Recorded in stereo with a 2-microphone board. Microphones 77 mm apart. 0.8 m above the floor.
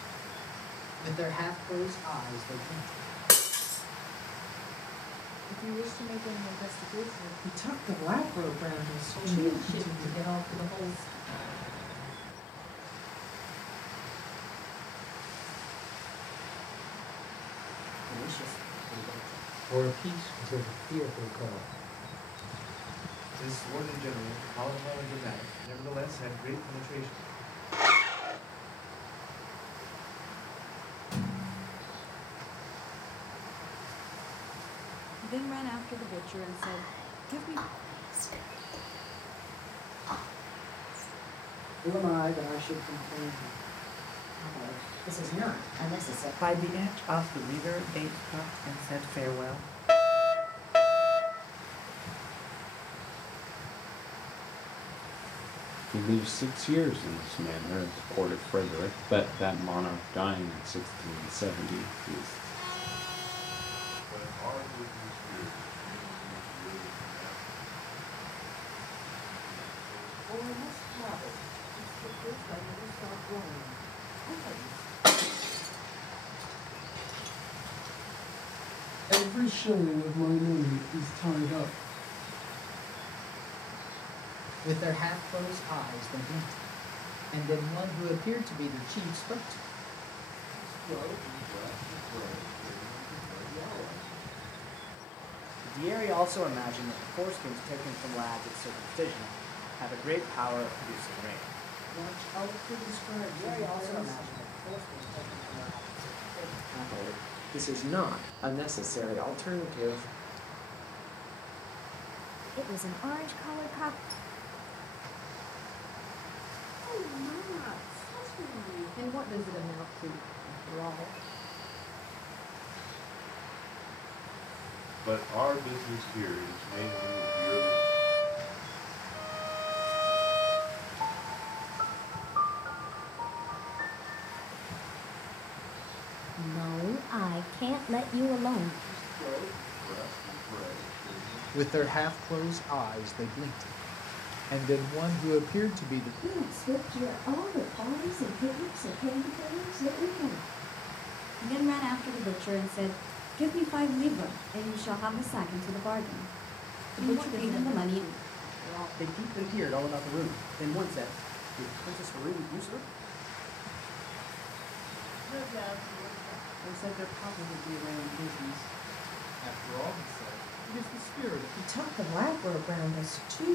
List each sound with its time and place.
1.0 s a man speaking: 5° right (ahead or behind), 2 m
3.3 s breaking glass: 45° left (ahead or behind), 1.7 m
5.5 s a woman speaking: 40° right (ahead or behind), 0.9 m
7.4 s a woman speaking: 35° right (ahead or behind), 1.1 m
9.2 s a woman speaking: 45° left (ahead or behind), 1.9 m
11.3 s an explosion: 10° left (ahead or behind), 3 m
18.1 s a woman speaking: 55° right (ahead or behind), 2.5 m
19.7 s a man speaking: 10° left (ahead or behind), 1.0 m
23.4 s a man speaking: 10° left (ahead or behind), 2 m
27.7 s a zipper: 35° right (ahead or behind), 0.5 m
31.1 s a thud: 5° left (ahead or behind), 1.7 m
35.2 s a woman speaking: 5° left (ahead or behind), 0.5 m
36.6 s whispering: 55° right (ahead or behind), 3.5 m
41.8 s a man speaking: 65° right (ahead or behind), 2.5 m
44.4 s a woman speaking: 45° right (ahead or behind), 2.5 m
46.4 s a man speaking: 20° right (ahead or behind), 1.2 m
49.9 s a fire alarm: 5° right (ahead or behind), 1.4 m
55.9 s a man speaking: centre (ahead or behind), 0.6 m
62.5 s a trumpet: 70° right (ahead or behind), 2.5 m
64.1 s a man speaking: 30° right (ahead or behind), 2.5 m
70.3 s a woman speaking: 15° right (ahead or behind), 2.0 m
75.0 s breaking glass: 65° right (ahead or behind), 1.4 m
79.1 s a woman speaking: 10° left (ahead or behind), 3 m
84.6 s a man speaking: 55° right (ahead or behind), 1.4 m
90.6 s a man speaking: 60° right (ahead or behind), 2.0 m
95.7 s a man speaking: 30° right (ahead or behind), 0.9 m
101.9 s a woman speaking: 30° left (ahead or behind), 2 m
103.2 s a man speaking: 50° right (ahead or behind), 3.5 m
106.7 s a woman speaking: 35° right (ahead or behind), 1.0 m
112.6 s a woman speaking: 25° right (ahead or behind), 0.6 m
114.1 s a squeak: 30° right (ahead or behind), 0.6 m
116.8 s a woman speaking: 35° left (ahead or behind), 2 m
119.0 s a woman speaking: 15° left (ahead or behind), 1.1 m
125.0 s a man speaking: 65° right (ahead or behind), 2 m
126.7 s a violin: 65° right (ahead or behind), 1.2 m
129.1 s a violin: 40° right (ahead or behind), 0.8 m
131.0 s a piano: 65° right (ahead or behind), 0.5 m
136.4 s a woman speaking: 25° right (ahead or behind), 0.7 m
138.8 s a man speaking: 65° right (ahead or behind), 2.5 m
141.5 s a man speaking: 45° left (ahead or behind), 0.6 m
146.2 s a woman speaking: 25° right (ahead or behind), 2.5 m
151.4 s a woman speaking: 5° right (ahead or behind), 1.0 m
157.0 s a woman speaking: 25° right (ahead or behind), 0.8 m
159.0 s a man speaking: 35° right (ahead or behind), 1.1 m
165.3 s a woman speaking: 35° left (ahead or behind), 2.0 m
166.6 s a woman speaking: 10° right (ahead or behind), 1.1 m
169.4 s a man speaking: 25° left (ahead or behind), 1.0 m
171.6 s a woman speaking: 50° right (ahead or behind), 1.4 m